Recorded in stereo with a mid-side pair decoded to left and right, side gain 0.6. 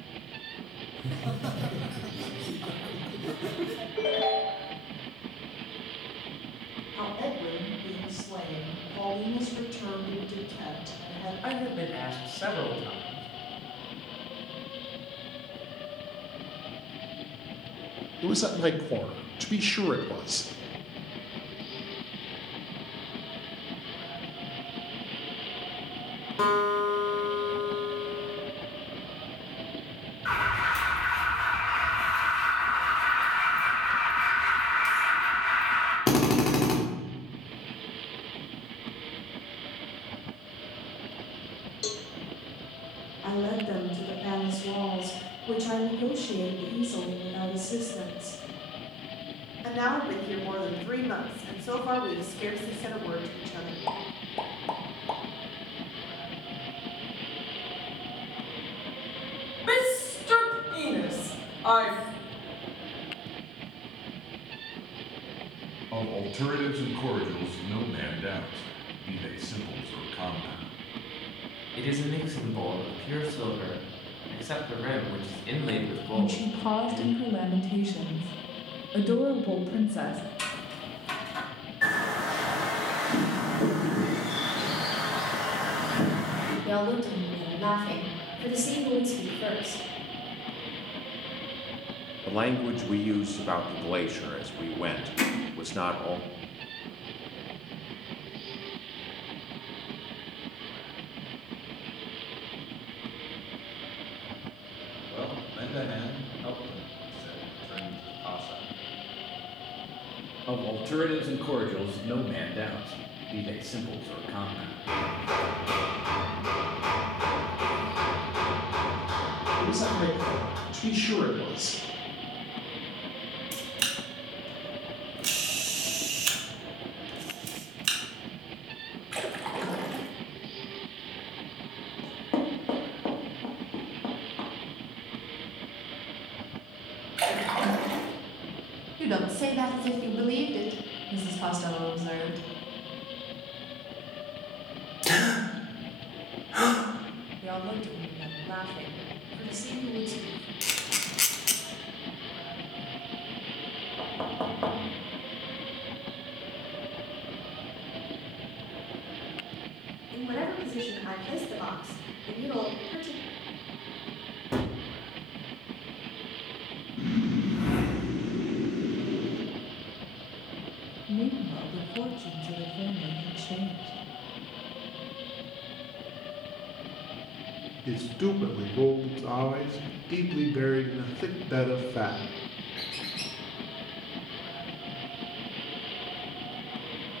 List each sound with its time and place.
1.0 s laughter: 20° right, 0.7 m
4.0 s a ringtone: 50° left, 2.5 m
7.0 s a woman speaking: 65° left, 2 m
11.4 s a man speaking: 25° left, 1.3 m
18.2 s a man speaking: 5° left, 0.6 m
26.4 s a guitar: 40° left, 1.6 m
30.2 s an alarm: 40° left, 1.4 m
36.1 s a drill: 35° left, 1.0 m
41.8 s a cowbell: 50° left, 0.7 m
43.2 s a woman speaking: 60° left, 1.9 m
49.6 s a woman speaking: 45° left, 1.4 m
53.9 s a pop: 35° left, 0.5 m
59.7 s a shout: 35° left, 1.3 m
65.9 s a man speaking: 5° right, 1.0 m
71.8 s a man speaking: 25° left, 1.4 m
76.1 s a woman speaking: 45° left, 0.9 m
80.4 s scissors: 35° left, 1.0 m
81.8 s a bird: 70° left, 2 m
86.7 s a woman speaking: 55° left, 2 m
92.3 s a man speaking: 15° left, 0.6 m
95.2 s hammering: 55° left, 1.4 m
105.1 s a man speaking: 45° left, 2 m
110.5 s a man speaking: 20° left, 0.7 m
114.9 s hammering: 45° left, 1.5 m
119.6 s a man speaking: 55° left, 1.5 m
123.5 s a camera shutter: 60° right, 1.0 m
129.1 s a splash: 10° right, 0.8 m
132.0 s knocking: 60° left, 1.1 m
137.2 s a splash: 55° right, 1.0 m
139.0 s a woman speaking: 60° right, 1.2 m
145.0 s a gasp: 25° left, 1.1 m
147.4 s a woman speaking: 40° right, 1.0 m
150.6 s a camera shutter: 30° left, 0.6 m
154.0 s knocking: 5° left, 1.0 m
160.1 s a woman speaking: 55° left, 1.9 m
164.5 s a gunshot: 5° left, 0.6 m
167.0 s a whoosh: 40° left, 2 m
171.1 s a woman speaking: 50° left, 0.6 m
177.8 s a man speaking: 10° left, 0.8 m
182.8 s a squeak: 55° left, 2.0 m